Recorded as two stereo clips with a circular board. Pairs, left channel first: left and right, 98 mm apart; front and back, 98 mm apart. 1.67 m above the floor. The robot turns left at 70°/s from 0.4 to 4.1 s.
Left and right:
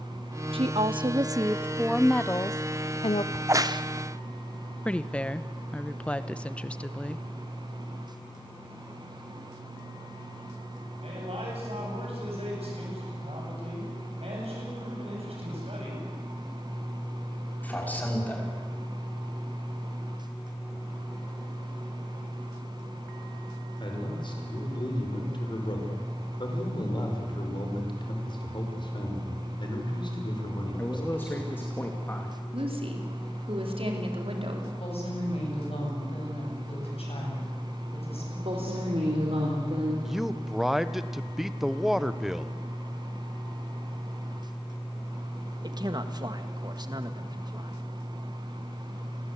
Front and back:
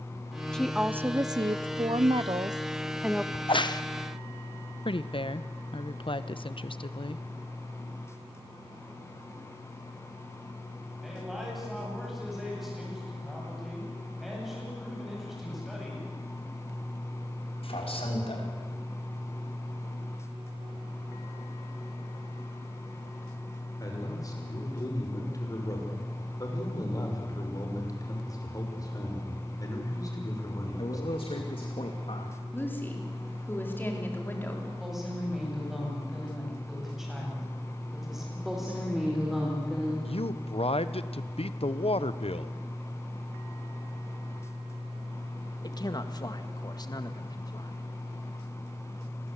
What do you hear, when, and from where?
0.5 s a woman speaking: 85° right, 0.7 m; by 3.2 s 85° left, 0.7 m
3.3 s a crack: 20° right, 0.8 m; by 3.8 s 55° right, 0.8 m
4.8 s a woman speaking: 15° left, 1.0 m
11.0 s a man speaking: 90° right, 9.5 m
17.6 s a man speaking: 15° left, 5.5 m
23.8 s a man speaking: 50° left, 6 m
30.8 s a man speaking: 20° left, 2.5 m
32.5 s a woman speaking: 70° right, 4.5 m
34.8 s a woman speaking: 95° left, 9 m
38.4 s a woman speaking: 95° right, 4.5 m
40.0 s a man speaking: 5° right, 1.0 m
45.6 s a man speaking: 45° right, 1.9 m